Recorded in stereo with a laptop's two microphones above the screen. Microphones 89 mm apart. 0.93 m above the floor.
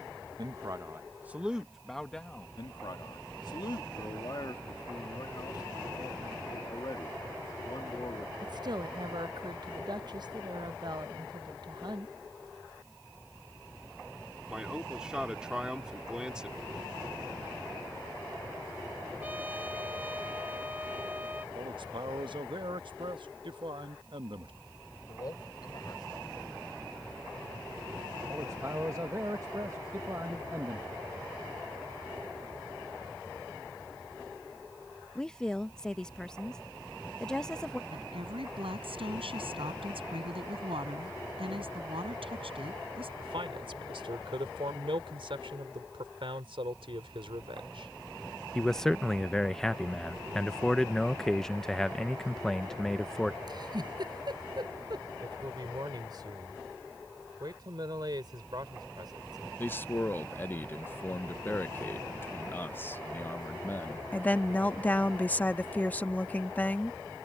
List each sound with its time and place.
0.4 s a man speaking: 50° right (ahead or behind); by 2.5 s 15° left (ahead or behind)
2.6 s a man speaking: 55° left (ahead or behind)
3.9 s a man speaking: 50° left (ahead or behind)
8.4 s a woman speaking: 55° right (ahead or behind)
14.5 s a man speaking: 10° right (ahead or behind)
19.2 s a trumpet: 20° right (ahead or behind)
21.6 s a man speaking: 65° right (ahead or behind)
25.1 s a man speaking: 45° left (ahead or behind)
28.3 s a man speaking: 35° right (ahead or behind)
35.1 s a woman speaking: 5° left (ahead or behind)
37.9 s a woman speaking: 80° right
43.2 s a man speaking: 75° right (ahead or behind)
48.5 s a man speaking: 5° left (ahead or behind)
53.5 s a giggle: 50° right (ahead or behind)
55.2 s a man speaking: 50° right (ahead or behind)
59.6 s a man speaking: 25° left (ahead or behind)
64.1 s a woman speaking: 15° left (ahead or behind)